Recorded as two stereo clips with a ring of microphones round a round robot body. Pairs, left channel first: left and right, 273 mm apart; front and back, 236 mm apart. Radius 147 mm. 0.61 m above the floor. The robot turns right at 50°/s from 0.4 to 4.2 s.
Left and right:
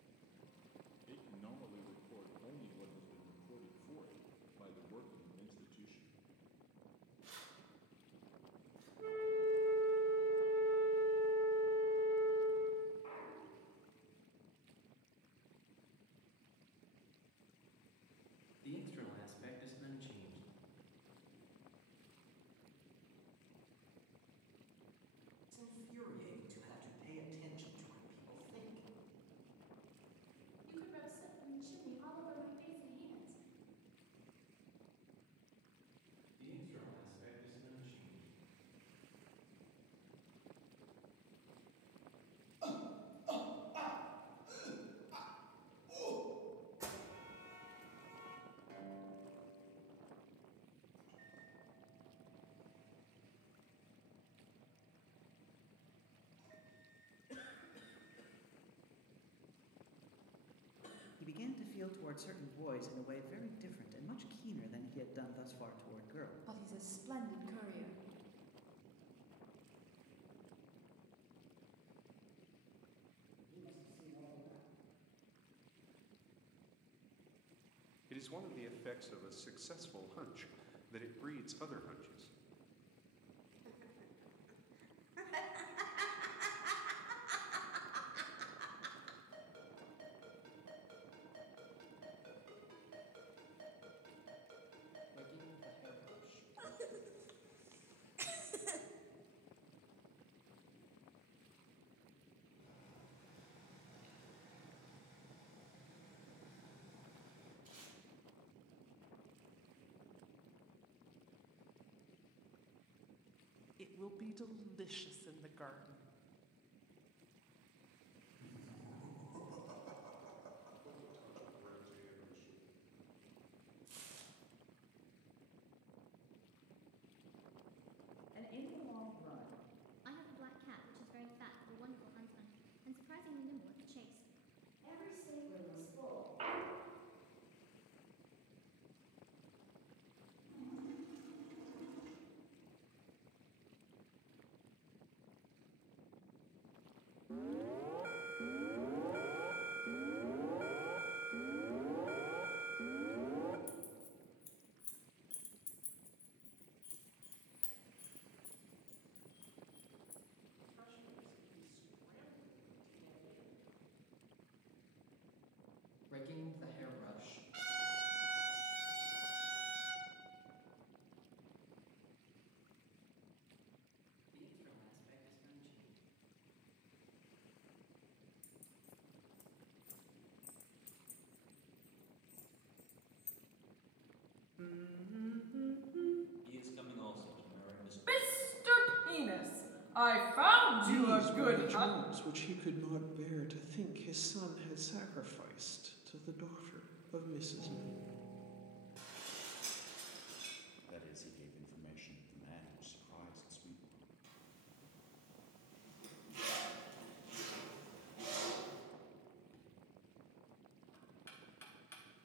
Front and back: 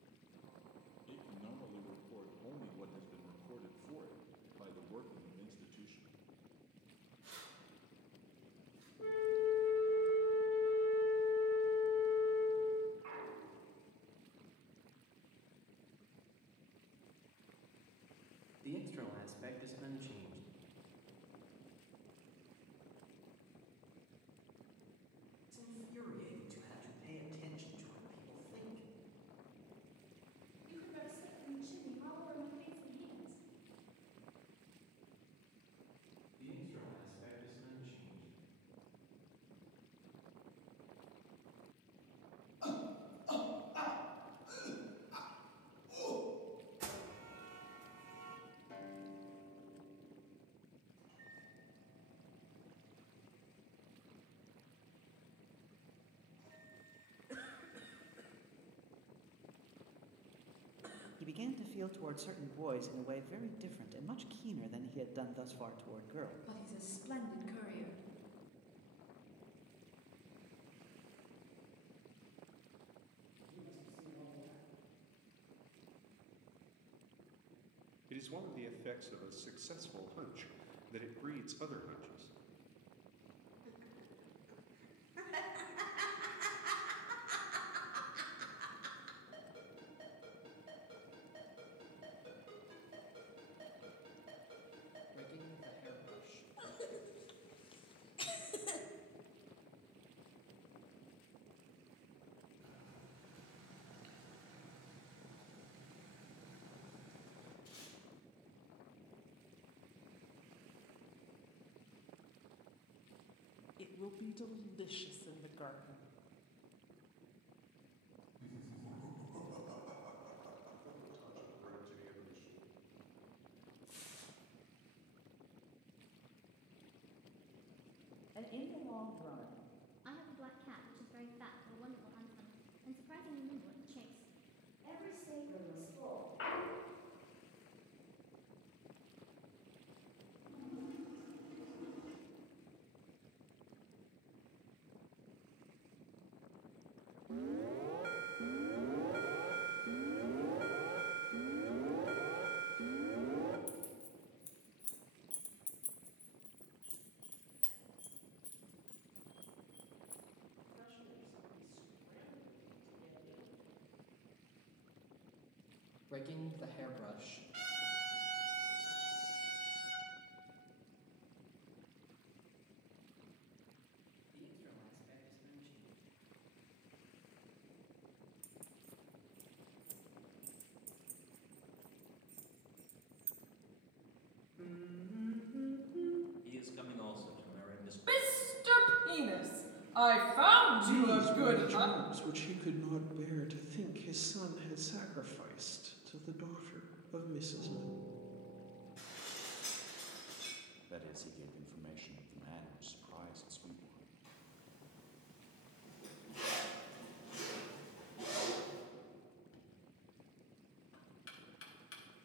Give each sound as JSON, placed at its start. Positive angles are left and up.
{"t": 1.1, "sound": "a man speaking", "azimuth_deg": -15, "distance_m": 0.7}
{"t": 7.2, "sound": "keys jangling", "azimuth_deg": -135, "distance_m": 1.5}
{"t": 9.0, "sound": "a flute", "azimuth_deg": -35, "distance_m": 1.8}
{"t": 13.0, "sound": "a clunk", "azimuth_deg": 160, "distance_m": 1.3}
{"t": 18.6, "sound": "a man speaking", "azimuth_deg": 105, "distance_m": 1.4}
{"t": 25.5, "sound": "a man speaking", "azimuth_deg": -90, "distance_m": 3.0}
{"t": 30.7, "sound": "a woman speaking", "azimuth_deg": -120, "distance_m": 3.0}
{"t": 36.4, "sound": "a man speaking", "azimuth_deg": -50, "distance_m": 2.5}
{"t": 42.6, "sound": "a shout", "azimuth_deg": -25, "distance_m": 3.0}
{"t": 46.8, "sound": "an alarm", "azimuth_deg": -170, "distance_m": 1.5}
{"t": 48.7, "sound": "a guitar", "azimuth_deg": -45, "distance_m": 1.8}
{"t": 51.0, "sound": "a microwave", "azimuth_deg": -105, "distance_m": 3.0}
{"t": 57.3, "sound": "a cough", "azimuth_deg": 110, "distance_m": 0.8}
{"t": 61.2, "sound": "a man speaking", "azimuth_deg": 130, "distance_m": 0.7}
{"t": 66.5, "sound": "a woman speaking", "azimuth_deg": -20, "distance_m": 1.0}
{"t": 73.4, "sound": "a man speaking", "azimuth_deg": -150, "distance_m": 1.9}
{"t": 78.1, "sound": "a man speaking", "azimuth_deg": 180, "distance_m": 0.7}
{"t": 83.7, "sound": "laughter", "azimuth_deg": -135, "distance_m": 1.3}
{"t": 89.3, "sound": "a ringtone", "azimuth_deg": -110, "distance_m": 3.0}
{"t": 95.1, "sound": "a man speaking", "azimuth_deg": 25, "distance_m": 0.7}
{"t": 96.6, "sound": "a cough", "azimuth_deg": -25, "distance_m": 0.6}
{"t": 102.6, "sound": "boiling", "azimuth_deg": 155, "distance_m": 2.5}
{"t": 107.7, "sound": "tape being pulled", "azimuth_deg": -30, "distance_m": 2.5}
{"t": 113.8, "sound": "a woman speaking", "azimuth_deg": 5, "distance_m": 0.5}
{"t": 118.4, "sound": "laughter", "azimuth_deg": -110, "distance_m": 3.0}
{"t": 120.7, "sound": "a man speaking", "azimuth_deg": -150, "distance_m": 1.9}
{"t": 123.8, "sound": "tearing paper", "azimuth_deg": -55, "distance_m": 1.3}
{"t": 128.3, "sound": "a woman speaking", "azimuth_deg": 65, "distance_m": 1.0}
{"t": 130.1, "sound": "a woman speaking", "azimuth_deg": -100, "distance_m": 0.7}
{"t": 134.8, "sound": "a woman speaking", "azimuth_deg": -95, "distance_m": 3.5}
{"t": 136.4, "sound": "a clunk", "azimuth_deg": -25, "distance_m": 0.7}
{"t": 140.5, "sound": "a splash", "azimuth_deg": -75, "distance_m": 1.2}
{"t": 147.3, "sound": "an alarm", "azimuth_deg": -170, "distance_m": 0.7}
{"t": 153.7, "sound": "keys jangling", "azimuth_deg": 40, "distance_m": 1.1}
{"t": 160.6, "sound": "a woman speaking", "azimuth_deg": -120, "distance_m": 3.0}
{"t": 166.1, "sound": "a man speaking", "azimuth_deg": 65, "distance_m": 0.9}
{"t": 167.5, "sound": "a trumpet", "azimuth_deg": -120, "distance_m": 1.9}
{"t": 174.3, "sound": "a man speaking", "azimuth_deg": -135, "distance_m": 2.0}
{"t": 178.4, "sound": "keys jangling", "azimuth_deg": 145, "distance_m": 0.8}
{"t": 184.6, "sound": "singing", "azimuth_deg": -90, "distance_m": 0.8}
{"t": 186.4, "sound": "a man speaking", "azimuth_deg": 35, "distance_m": 1.2}
{"t": 188.1, "sound": "a shout", "azimuth_deg": -160, "distance_m": 0.7}
{"t": 190.9, "sound": "a woman speaking", "azimuth_deg": -140, "distance_m": 0.8}
{"t": 197.6, "sound": "a piano", "azimuth_deg": 25, "distance_m": 1.9}
{"t": 199.0, "sound": "dishes clattering", "azimuth_deg": -65, "distance_m": 3.0}
{"t": 200.9, "sound": "a man speaking", "azimuth_deg": 130, "distance_m": 0.8}
{"t": 204.2, "sound": "a zipper", "azimuth_deg": -70, "distance_m": 2.5}
{"t": 209.5, "sound": "knocking", "azimuth_deg": 10, "distance_m": 1.3}